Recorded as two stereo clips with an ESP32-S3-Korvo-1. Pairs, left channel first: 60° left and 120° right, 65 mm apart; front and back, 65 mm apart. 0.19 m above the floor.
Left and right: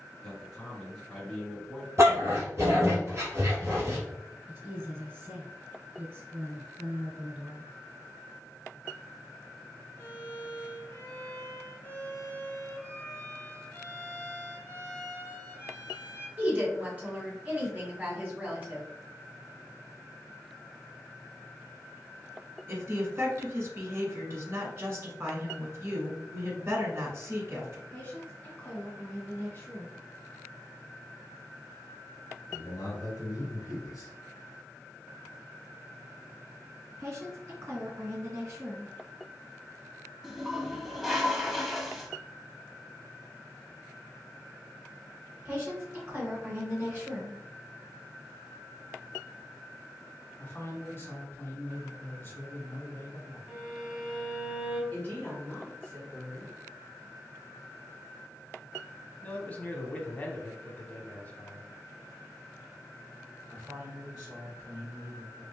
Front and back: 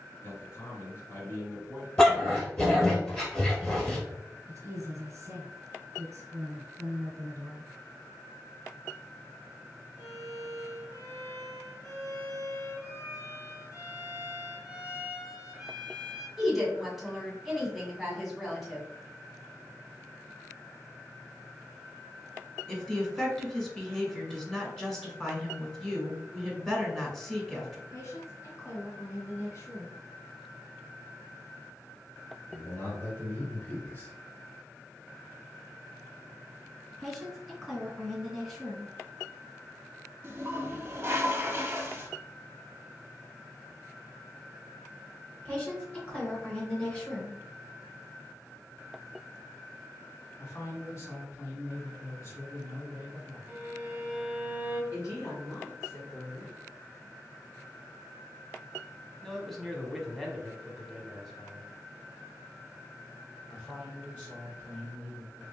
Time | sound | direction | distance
0.2 | a man speaking | 20° right | 2 m
2.0 | a dog barking | 70° right | 2.0 m
4.5 | a woman speaking | straight behind | 1.4 m
10.0 | a violin | 5° left | 1.4 m
16.4 | a woman speaking | 95° right | 1.7 m
22.7 | a woman speaking | 80° right | 1.7 m
27.9 | a woman speaking | 10° left | 1.5 m
32.5 | a man speaking | 45° left | 2.0 m
37.0 | a woman speaking | 85° right | 1.9 m
40.2 | a toilet flushing | 165° left | 1.0 m
45.5 | a woman speaking | 65° right | 2 m
50.4 | a man speaking | 20° left | 1.8 m
53.5 | a violin | 165° right | 1.0 m
54.9 | a woman speaking | 5° left | 2.5 m
59.2 | a man speaking | 80° left | 1.0 m
63.5 | a man speaking | 65° right | 1.8 m